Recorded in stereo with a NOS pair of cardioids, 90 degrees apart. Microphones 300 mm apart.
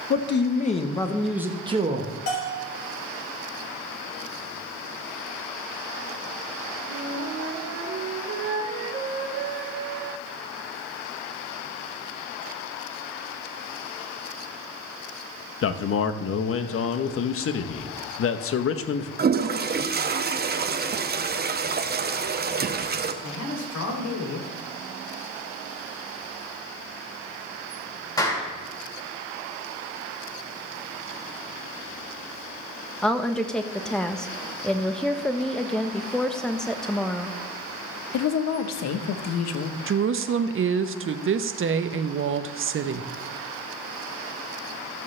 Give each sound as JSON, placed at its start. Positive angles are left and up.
{"t": 0.1, "sound": "a man speaking", "azimuth_deg": 45, "distance_m": 1.2}
{"t": 2.3, "sound": "a bell", "azimuth_deg": 55, "distance_m": 3.5}
{"t": 6.9, "sound": "a flute", "azimuth_deg": -55, "distance_m": 3.0}
{"t": 15.6, "sound": "a man speaking", "azimuth_deg": 45, "distance_m": 0.9}
{"t": 19.2, "sound": "a toilet flushing", "azimuth_deg": -35, "distance_m": 0.8}
{"t": 23.2, "sound": "a man speaking", "azimuth_deg": 60, "distance_m": 2.5}
{"t": 28.2, "sound": "a clap", "azimuth_deg": 10, "distance_m": 3.5}
{"t": 33.0, "sound": "a woman speaking", "azimuth_deg": 0, "distance_m": 0.9}
{"t": 38.1, "sound": "a woman speaking", "azimuth_deg": 60, "distance_m": 1.1}
{"t": 39.9, "sound": "a woman speaking", "azimuth_deg": -45, "distance_m": 0.8}